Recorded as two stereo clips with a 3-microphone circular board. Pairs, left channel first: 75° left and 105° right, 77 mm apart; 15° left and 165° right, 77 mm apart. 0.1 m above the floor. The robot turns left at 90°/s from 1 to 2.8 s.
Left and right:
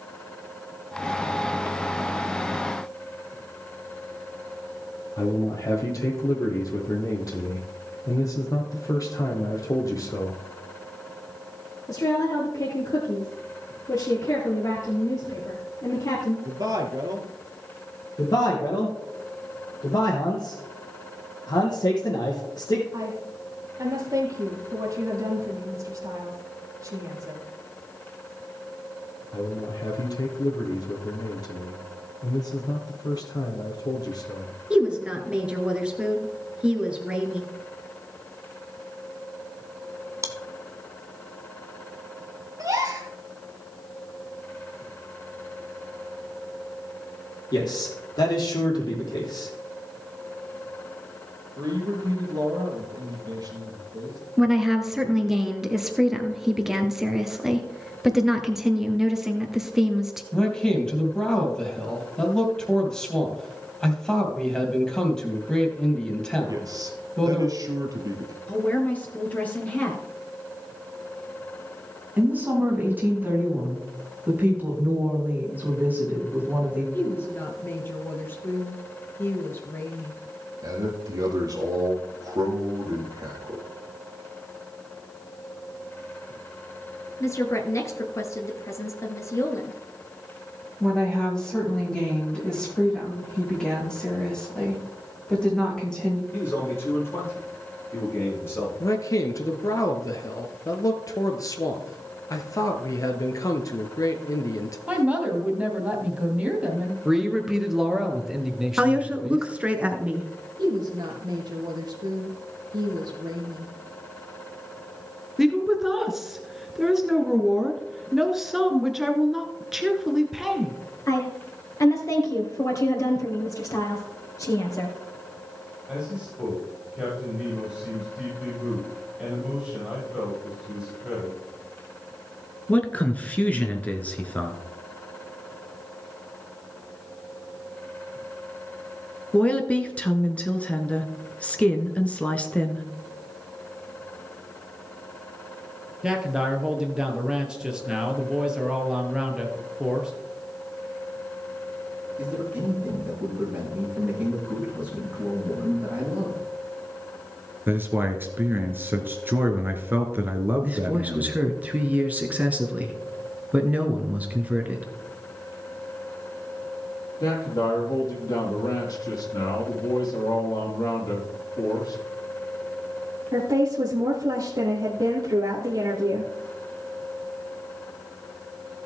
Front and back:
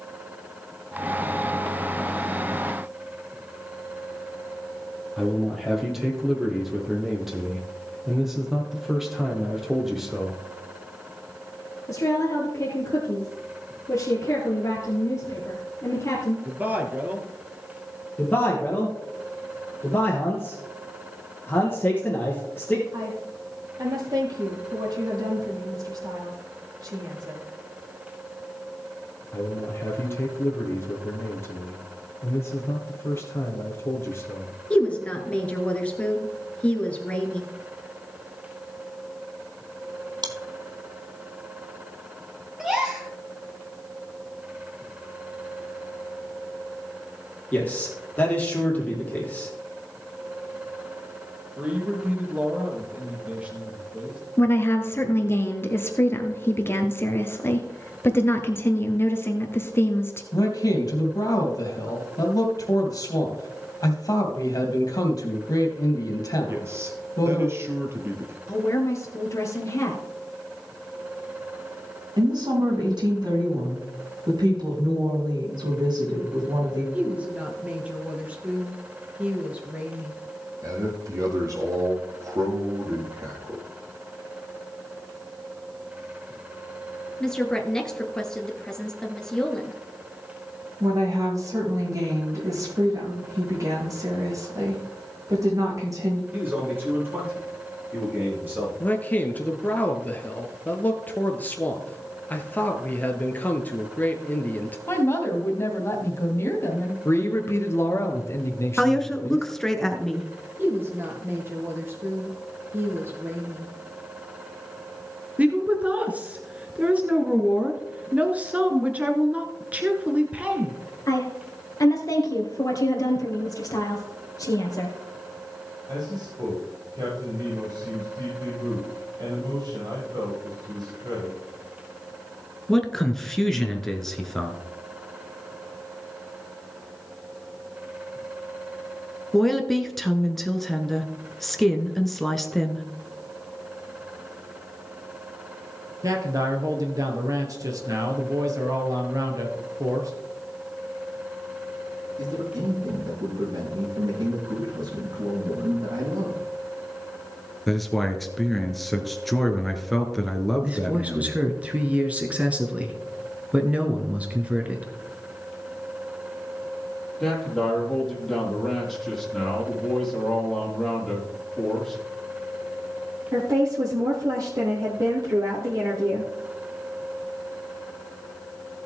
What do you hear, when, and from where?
5.2 s a man speaking: 110° left, 2.5 m
11.9 s a woman speaking: 50° left, 2.5 m
16.4 s a man speaking: 105° right, 1.9 m
18.2 s a man speaking: 85° left, 3.5 m
22.9 s a woman speaking: 140° right, 3.5 m
29.3 s a man speaking: 65° left, 2.5 m
34.7 s a woman speaking: 45° right, 1.6 m
40.2 s chewing: 155° right, 0.9 m
42.6 s a gasp: 85° right, 2.5 m
47.5 s a man speaking: 80° left, 3.5 m
51.6 s a man speaking: 100° right, 3.5 m
54.4 s a woman speaking: 25° right, 1.4 m
60.3 s a man speaking: 5° right, 3 m
66.5 s a man speaking: 120° right, 1.9 m
68.5 s a woman speaking: 20° left, 2 m
72.2 s a woman speaking: 170° right, 5.5 m
76.9 s a woman speaking: 125° left, 3 m
80.6 s a man speaking: 130° right, 3.5 m
87.2 s a woman speaking: 90° left, 1.7 m
90.8 s a woman speaking: 155° left, 5 m
96.3 s a man speaking: 130° left, 6.5 m
98.8 s a man speaking: 75° left, 1.5 m
104.9 s a woman speaking: 35° right, 2.5 m
107.0 s a man speaking: 25° right, 1.6 m
108.8 s a woman speaking: 65° right, 1.2 m
110.6 s a woman speaking: 110° right, 3.5 m
115.4 s a woman speaking: 175° left, 1.1 m
121.1 s a woman speaking: 40° left, 3 m
125.9 s a man speaking: straight behind, 6.5 m
132.7 s a man speaking: 90° left, 1.2 m
139.3 s a woman speaking: 95° left, 1.1 m
146.0 s a man speaking: straight behind, 2 m
152.2 s a man speaking: straight behind, 5 m
157.7 s a man speaking: 75° right, 1.4 m
160.6 s a man speaking: 130° right, 1.4 m
167.2 s a man speaking: 105° left, 4.5 m
173.3 s a woman speaking: 135° right, 2.5 m